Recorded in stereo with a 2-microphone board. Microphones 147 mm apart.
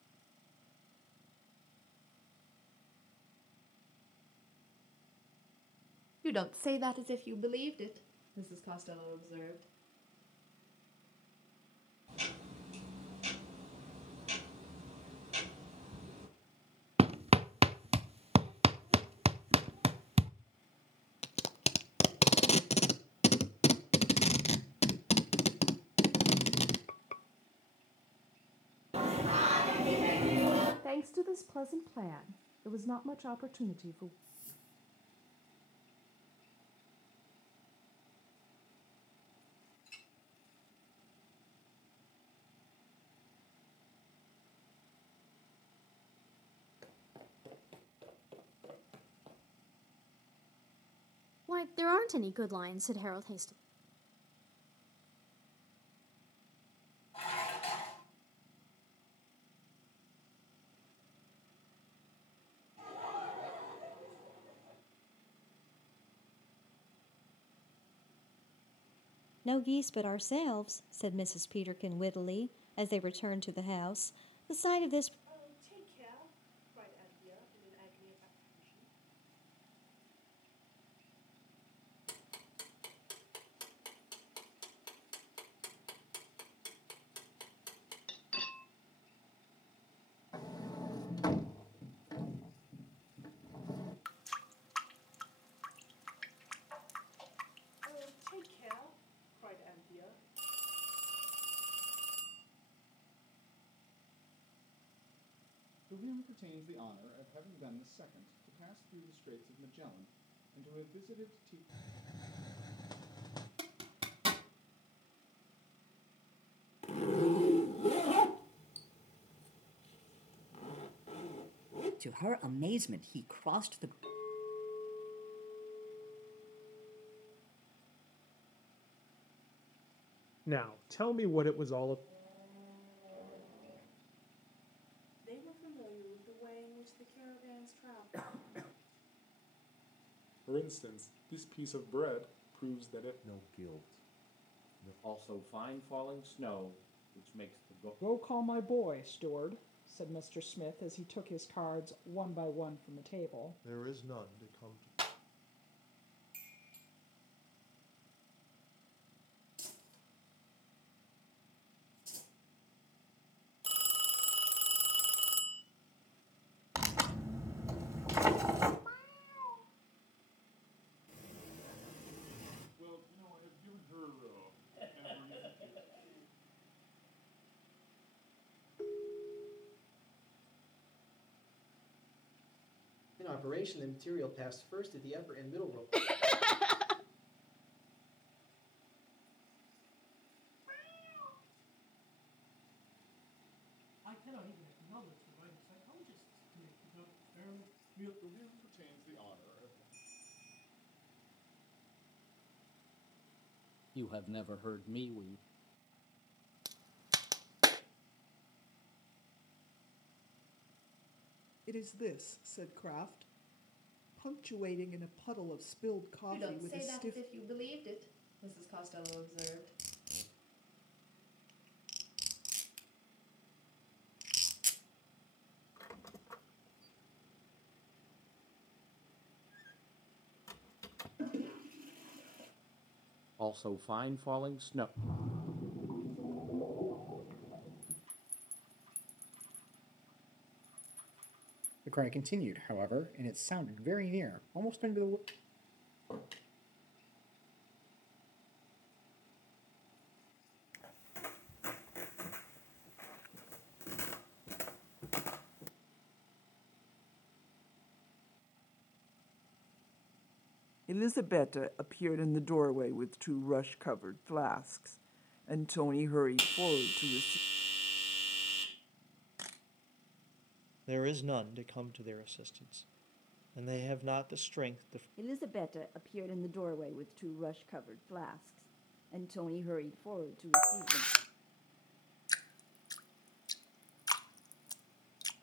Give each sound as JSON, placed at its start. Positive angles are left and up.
{"t": 6.2, "sound": "a woman speaking", "side_deg": 5, "distance_m": 1.4}
{"t": 12.1, "sound": "ticking", "side_deg": -50, "distance_m": 8.0}
{"t": 17.0, "sound": "hammering", "side_deg": -45, "distance_m": 0.7}
{"t": 21.2, "sound": "tape being pulled", "side_deg": 45, "distance_m": 0.6}
{"t": 26.9, "sound": "frying", "side_deg": 55, "distance_m": 0.6}
{"t": 28.9, "sound": "singing", "side_deg": -45, "distance_m": 2.0}
{"t": 30.8, "sound": "a woman speaking", "side_deg": -20, "distance_m": 1.1}
{"t": 34.2, "sound": "a whoosh", "side_deg": 65, "distance_m": 3.5}
{"t": 39.9, "sound": "a clink", "side_deg": 70, "distance_m": 6.5}
{"t": 46.8, "sound": "footsteps", "side_deg": -25, "distance_m": 1.9}
{"t": 51.5, "sound": "a woman speaking", "side_deg": -25, "distance_m": 0.7}
{"t": 57.1, "sound": "dishes clattering", "side_deg": 40, "distance_m": 6.0}
{"t": 62.8, "sound": "laughter", "side_deg": -45, "distance_m": 10.0}
{"t": 69.5, "sound": "a woman speaking", "side_deg": 40, "distance_m": 0.5}
{"t": 75.3, "sound": "a woman speaking", "side_deg": -60, "distance_m": 7.5}
{"t": 82.1, "sound": "ticking", "side_deg": 30, "distance_m": 5.0}
{"t": 88.1, "sound": "cutlery clinking", "side_deg": 10, "distance_m": 1.0}
{"t": 90.3, "sound": "a sliding door", "side_deg": 25, "distance_m": 1.3}
{"t": 94.0, "sound": "a running tap", "side_deg": 0, "distance_m": 1.6}
{"t": 97.8, "sound": "a woman speaking", "side_deg": 55, "distance_m": 6.0}
{"t": 100.4, "sound": "a phone ringing", "side_deg": -50, "distance_m": 1.6}
{"t": 105.9, "sound": "a man speaking", "side_deg": -55, "distance_m": 2.0}
{"t": 111.7, "sound": "a hiss", "side_deg": 25, "distance_m": 1.3}
{"t": 113.6, "sound": "a zipper", "side_deg": -40, "distance_m": 2.0}
{"t": 116.8, "sound": "a zipper", "side_deg": 50, "distance_m": 1.9}
{"t": 122.0, "sound": "a man speaking", "side_deg": -70, "distance_m": 1.0}
{"t": 124.0, "sound": "a clink", "side_deg": -80, "distance_m": 6.5}
{"t": 130.5, "sound": "a woman speaking", "side_deg": 25, "distance_m": 0.6}
{"t": 132.1, "sound": "a squeak", "side_deg": -60, "distance_m": 9.5}
{"t": 135.2, "sound": "a woman speaking", "side_deg": 80, "distance_m": 5.0}
{"t": 138.1, "sound": "a cough", "side_deg": -10, "distance_m": 1.6}
{"t": 140.5, "sound": "a man speaking", "side_deg": 35, "distance_m": 2.0}
{"t": 143.2, "sound": "a man speaking", "side_deg": 80, "distance_m": 1.2}
{"t": 145.0, "sound": "a man speaking", "side_deg": 45, "distance_m": 2.0}
{"t": 148.0, "sound": "a woman speaking", "side_deg": 50, "distance_m": 0.9}
{"t": 153.6, "sound": "a man speaking", "side_deg": 30, "distance_m": 1.0}
{"t": 155.0, "sound": "a clap", "side_deg": -40, "distance_m": 2.5}
{"t": 156.3, "sound": "a chime", "side_deg": -75, "distance_m": 8.0}
{"t": 159.6, "sound": "crumpling", "side_deg": -70, "distance_m": 9.0}
{"t": 163.6, "sound": "a phone ringing", "side_deg": -40, "distance_m": 0.7}
{"t": 166.8, "sound": "tearing paper", "side_deg": -20, "distance_m": 2.5}
{"t": 168.8, "sound": "a cat meowing", "side_deg": 30, "distance_m": 1.6}
{"t": 171.1, "sound": "a sliding door", "side_deg": 60, "distance_m": 3.5}
{"t": 172.8, "sound": "a man speaking", "side_deg": -50, "distance_m": 3.0}
{"t": 174.7, "sound": "laughter", "side_deg": 30, "distance_m": 6.0}
{"t": 178.8, "sound": "a ringtone", "side_deg": 20, "distance_m": 1.1}
{"t": 183.2, "sound": "a man speaking", "side_deg": 30, "distance_m": 4.0}
{"t": 185.9, "sound": "laughter", "side_deg": 5, "distance_m": 0.8}
{"t": 190.7, "sound": "a cat meowing", "side_deg": -50, "distance_m": 8.5}
{"t": 194.0, "sound": "a man speaking", "side_deg": -70, "distance_m": 9.5}
{"t": 198.2, "sound": "a man speaking", "side_deg": 60, "distance_m": 5.0}
{"t": 199.9, "sound": "a bell", "side_deg": 55, "distance_m": 5.5}
{"t": 203.9, "sound": "a man speaking", "side_deg": 35, "distance_m": 0.6}
{"t": 206.7, "sound": "a crack", "side_deg": -25, "distance_m": 0.5}
{"t": 211.7, "sound": "a woman speaking", "side_deg": 65, "distance_m": 1.1}
{"t": 216.3, "sound": "a woman speaking", "side_deg": -65, "distance_m": 9.0}
{"t": 219.1, "sound": "cutlery clinking", "side_deg": -60, "distance_m": 1.5}
{"t": 225.8, "sound": "a squeak", "side_deg": 20, "distance_m": 0.9}
{"t": 231.2, "sound": "a toilet flushing", "side_deg": -75, "distance_m": 7.0}
{"t": 233.4, "sound": "a man speaking", "side_deg": -30, "distance_m": 0.6}
{"t": 235.0, "sound": "a splash", "side_deg": 45, "distance_m": 3.5}
{"t": 237.8, "sound": "a rattle", "side_deg": -45, "distance_m": 1.2}
{"t": 241.9, "sound": "a man speaking", "side_deg": -65, "distance_m": 0.9}
{"t": 245.3, "sound": "tapping", "side_deg": 40, "distance_m": 4.0}
{"t": 250.7, "sound": "a squeak", "side_deg": 15, "distance_m": 0.6}
{"t": 260.9, "sound": "a woman speaking", "side_deg": 15, "distance_m": 0.5}
{"t": 266.4, "sound": "a bell", "side_deg": 40, "distance_m": 3.5}
{"t": 269.4, "sound": "a camera shutter", "side_deg": -20, "distance_m": 1.3}
{"t": 270.9, "sound": "a man speaking", "side_deg": -55, "distance_m": 0.6}
{"t": 275.2, "sound": "a woman speaking", "side_deg": 5, "distance_m": 0.7}
{"t": 280.5, "sound": "a camera shutter", "side_deg": 10, "distance_m": 0.5}
{"t": 282.3, "sound": "dripping", "side_deg": 25, "distance_m": 0.5}